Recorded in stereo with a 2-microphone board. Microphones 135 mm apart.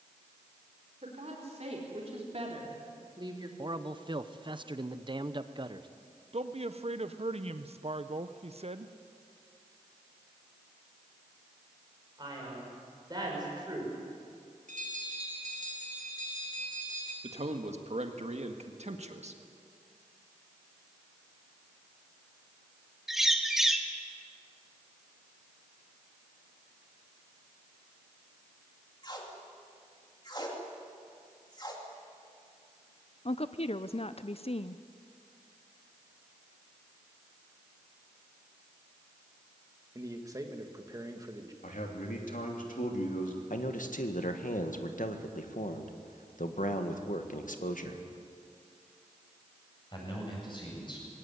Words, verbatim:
For God's sake, which is better? Leave your horrible filth festered in the dammed-up gutters. Don't be afraid of hurting him, Spargo, he said. I am. That isn't true. The tone was peremptory and contemptuous. Uncle Peter was not to be seen. In the excitement of preparing for the... I have many times told you those... I noticed, too, that her hands were delicately formed, though brown with work and exposure. And no antecedents.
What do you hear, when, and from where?
1.0 s a woman speaking: 55° right (ahead or behind), 4.5 m; by 3.5 s 30° right (ahead or behind), 2.5 m
3.6 s a man speaking: 35° right (ahead or behind), 1.0 m
6.3 s a man speaking: 50° right (ahead or behind), 0.8 m
12.2 s a man speaking: 30° right (ahead or behind), 6.5 m
14.7 s a bell: 85° right, 4 m
17.2 s a man speaking: 55° right (ahead or behind), 1.7 m
23.1 s a bird: 5° right (ahead or behind), 1.4 m
29.0 s tape being pulled: 35° left (ahead or behind), 2.5 m
33.2 s a woman speaking: 50° left (ahead or behind), 0.5 m
40.0 s a man speaking: 25° right (ahead or behind), 2.0 m
41.6 s a man speaking: 85° left, 2.5 m
43.5 s a man speaking: 80° left, 1.8 m
49.9 s a man speaking: 35° left (ahead or behind), 7.5 m